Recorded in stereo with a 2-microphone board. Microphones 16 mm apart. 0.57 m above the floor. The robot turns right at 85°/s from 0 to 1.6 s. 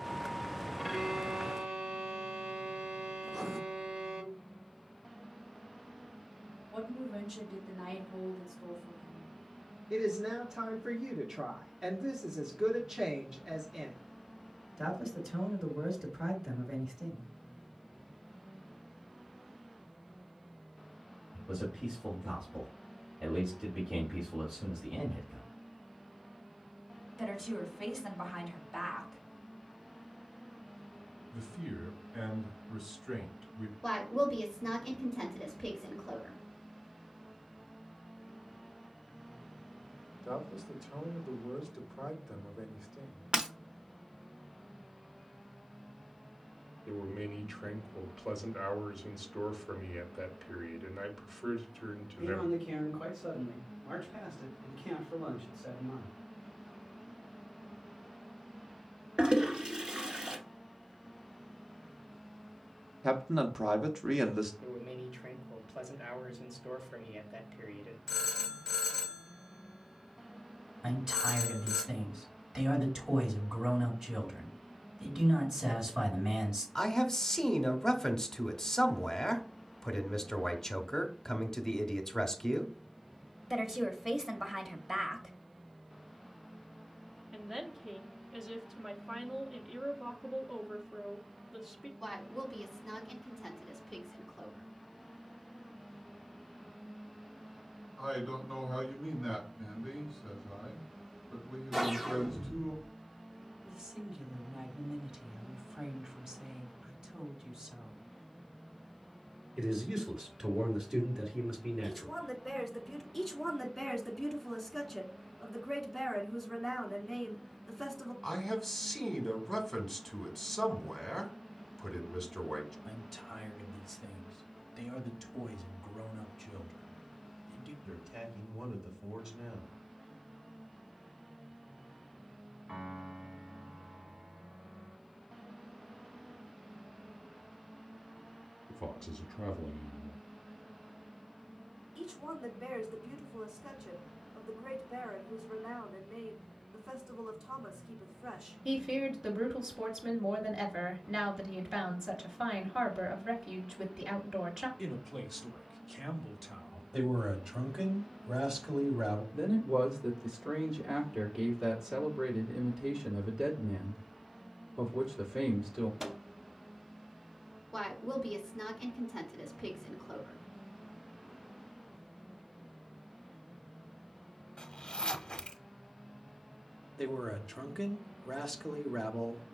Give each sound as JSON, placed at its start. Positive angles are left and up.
{"t": 0.8, "sound": "a violin", "azimuth_deg": -175, "distance_m": 0.6}
{"t": 3.2, "sound": "writing", "side_deg": 5, "distance_m": 0.6}
{"t": 6.7, "sound": "a woman speaking", "side_deg": -15, "distance_m": 2.0}
{"t": 9.9, "sound": "a woman speaking", "side_deg": -35, "distance_m": 0.9}
{"t": 14.8, "sound": "a man speaking", "side_deg": -40, "distance_m": 3.0}
{"t": 21.3, "sound": "a man speaking", "side_deg": -30, "distance_m": 2.5}
{"t": 27.2, "sound": "a woman speaking", "side_deg": -10, "distance_m": 2.0}
{"t": 31.3, "sound": "a man speaking", "side_deg": -35, "distance_m": 3.0}
{"t": 33.8, "sound": "a woman speaking", "side_deg": 0, "distance_m": 1.1}
{"t": 40.2, "sound": "a man speaking", "side_deg": -20, "distance_m": 1.4}
{"t": 43.3, "sound": "breaking glass", "side_deg": -75, "distance_m": 0.8}
{"t": 46.9, "sound": "a man speaking", "side_deg": -20, "distance_m": 1.5}
{"t": 52.2, "sound": "a man speaking", "side_deg": -10, "distance_m": 1.4}
{"t": 59.2, "sound": "a toilet flushing", "side_deg": -65, "distance_m": 1.4}
{"t": 63.0, "sound": "a man speaking", "side_deg": -25, "distance_m": 0.6}
{"t": 64.6, "sound": "a man speaking", "side_deg": -25, "distance_m": 1.0}
{"t": 68.1, "sound": "a phone ringing", "side_deg": -5, "distance_m": 1.3}
{"t": 70.8, "sound": "a man speaking", "side_deg": -45, "distance_m": 2.5}
{"t": 76.8, "sound": "a man speaking", "side_deg": 25, "distance_m": 0.7}
{"t": 83.5, "sound": "a woman speaking", "side_deg": -25, "distance_m": 1.0}
{"t": 87.3, "sound": "a woman speaking", "side_deg": -25, "distance_m": 0.9}
{"t": 92.0, "sound": "a woman speaking", "side_deg": 0, "distance_m": 1.7}
{"t": 98.0, "sound": "a man speaking", "side_deg": -10, "distance_m": 1.9}
{"t": 101.7, "sound": "a whoosh", "side_deg": -20, "distance_m": 0.9}
{"t": 103.6, "sound": "a woman speaking", "side_deg": -60, "distance_m": 1.6}
{"t": 109.6, "sound": "a man speaking", "side_deg": -50, "distance_m": 2.0}
{"t": 111.8, "sound": "a woman speaking", "side_deg": 0, "distance_m": 1.9}
{"t": 113.1, "sound": "a woman speaking", "side_deg": 5, "distance_m": 1.5}
{"t": 118.2, "sound": "a man speaking", "side_deg": 5, "distance_m": 1.3}
{"t": 122.8, "sound": "a man speaking", "side_deg": 5, "distance_m": 1.1}
{"t": 127.8, "sound": "a man speaking", "side_deg": -40, "distance_m": 2.5}
{"t": 132.7, "sound": "a piano", "side_deg": -40, "distance_m": 1.7}
{"t": 138.7, "sound": "a man speaking", "side_deg": 25, "distance_m": 0.9}
{"t": 141.9, "sound": "a woman speaking", "side_deg": -45, "distance_m": 1.4}
{"t": 148.7, "sound": "a woman speaking", "side_deg": -40, "distance_m": 1.7}
{"t": 154.8, "sound": "a man speaking", "side_deg": -10, "distance_m": 1.0}
{"t": 156.9, "sound": "a man speaking", "side_deg": -45, "distance_m": 1.9}
{"t": 159.3, "sound": "a man speaking", "side_deg": -35, "distance_m": 1.7}
{"t": 166.0, "sound": "a microwave", "side_deg": -25, "distance_m": 0.6}
{"t": 167.7, "sound": "a woman speaking", "side_deg": 0, "distance_m": 0.9}
{"t": 174.6, "sound": "a zipper", "side_deg": 65, "distance_m": 0.6}
{"t": 177.0, "sound": "a man speaking", "side_deg": 15, "distance_m": 0.6}